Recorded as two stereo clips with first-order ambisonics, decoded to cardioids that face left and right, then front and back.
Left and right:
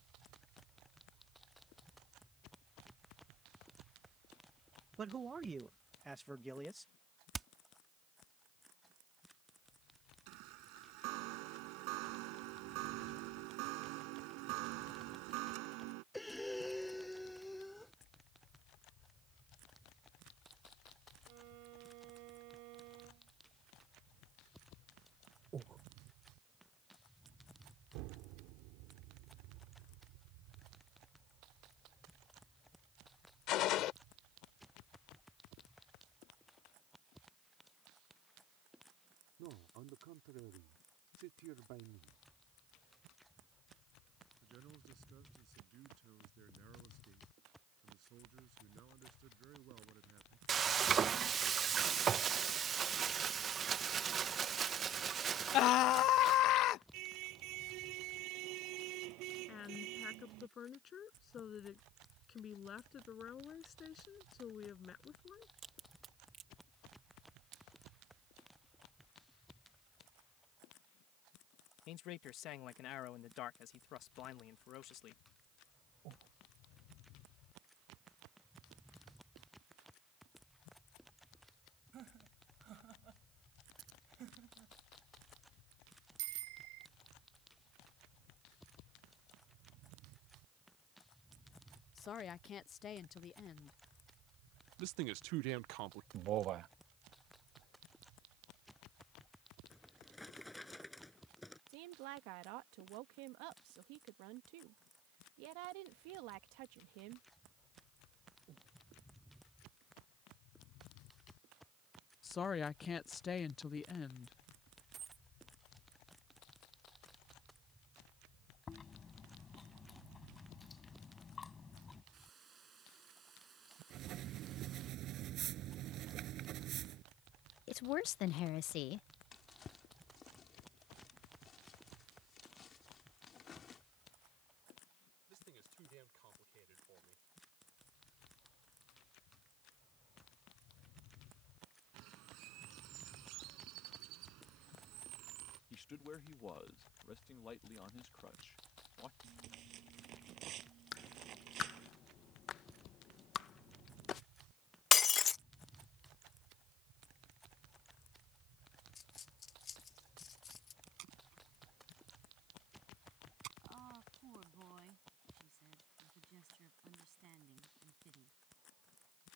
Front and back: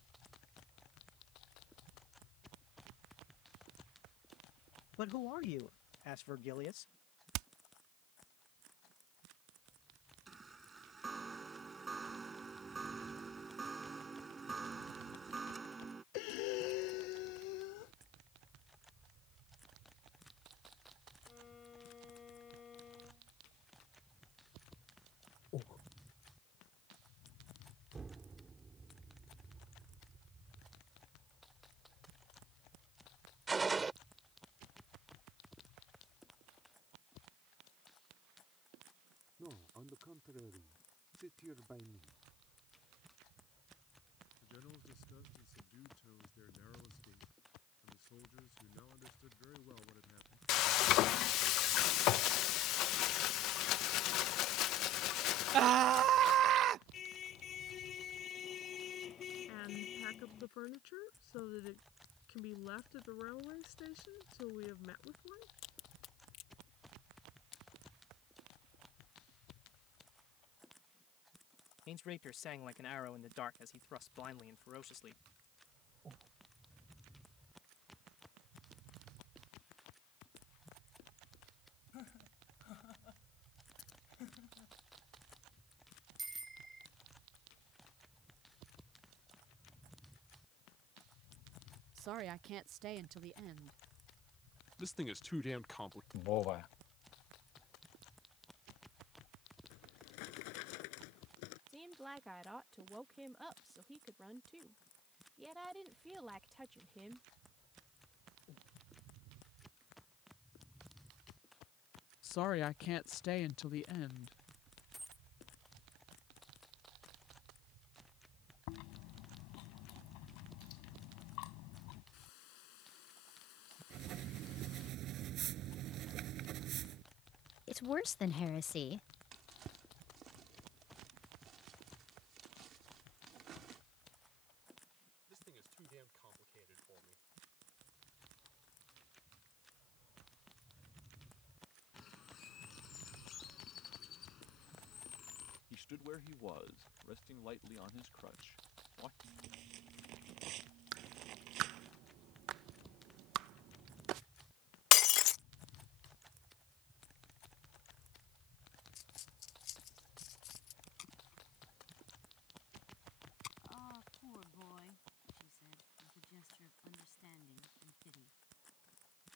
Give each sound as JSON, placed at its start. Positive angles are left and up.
{"t": 5.0, "sound": "a man speaking", "azimuth_deg": -25}
{"t": 7.3, "sound": "hammering", "azimuth_deg": -165}
{"t": 10.3, "sound": "a chime", "azimuth_deg": -105}
{"t": 16.1, "sound": "breathing", "azimuth_deg": 5}
{"t": 21.3, "sound": "a violin", "azimuth_deg": -70}
{"t": 25.5, "sound": "breathing", "azimuth_deg": -25}
{"t": 27.9, "sound": "an explosion", "azimuth_deg": -105}
{"t": 33.5, "sound": "a gunshot", "azimuth_deg": 110}
{"t": 39.4, "sound": "a man speaking", "azimuth_deg": -95}
{"t": 44.4, "sound": "a man speaking", "azimuth_deg": -45}
{"t": 50.5, "sound": "frying", "azimuth_deg": -25}
{"t": 55.5, "sound": "a scream", "azimuth_deg": 130}
{"t": 56.9, "sound": "a car horn", "azimuth_deg": -60}
{"t": 59.5, "sound": "a woman speaking", "azimuth_deg": 30}
{"t": 65.6, "sound": "a crack", "azimuth_deg": -30}
{"t": 71.9, "sound": "a man speaking", "azimuth_deg": 50}
{"t": 76.0, "sound": "breathing", "azimuth_deg": -110}
{"t": 81.9, "sound": "laughter", "azimuth_deg": -35}
{"t": 83.8, "sound": "scissors", "azimuth_deg": -55}
{"t": 86.2, "sound": "a bicycle bell", "azimuth_deg": -100}
{"t": 92.0, "sound": "a woman speaking", "azimuth_deg": 145}
{"t": 94.8, "sound": "a man speaking", "azimuth_deg": -85}
{"t": 96.1, "sound": "a man speaking", "azimuth_deg": -40}
{"t": 99.7, "sound": "a drawer", "azimuth_deg": 5}
{"t": 101.7, "sound": "a woman speaking", "azimuth_deg": -95}
{"t": 108.5, "sound": "breathing", "azimuth_deg": -40}
{"t": 112.2, "sound": "a woman speaking", "azimuth_deg": 25}
{"t": 114.9, "sound": "a dropped coin", "azimuth_deg": -100}
{"t": 118.7, "sound": "chewing", "azimuth_deg": 20}
{"t": 122.1, "sound": "frying", "azimuth_deg": -20}
{"t": 123.9, "sound": "writing", "azimuth_deg": -135}
{"t": 127.7, "sound": "a woman speaking", "azimuth_deg": 60}
{"t": 129.3, "sound": "a drawer", "azimuth_deg": 140}
{"t": 135.3, "sound": "a man speaking", "azimuth_deg": -125}
{"t": 141.9, "sound": "a bird", "azimuth_deg": -60}
{"t": 145.7, "sound": "a man speaking", "azimuth_deg": 25}
{"t": 149.2, "sound": "tearing paper", "azimuth_deg": -140}
{"t": 150.9, "sound": "a clap", "azimuth_deg": 145}
{"t": 154.9, "sound": "breaking glass", "azimuth_deg": 30}
{"t": 158.9, "sound": "a dropped coin", "azimuth_deg": 30}
{"t": 160.8, "sound": "tape being pulled", "azimuth_deg": -50}
{"t": 163.6, "sound": "a woman speaking", "azimuth_deg": -40}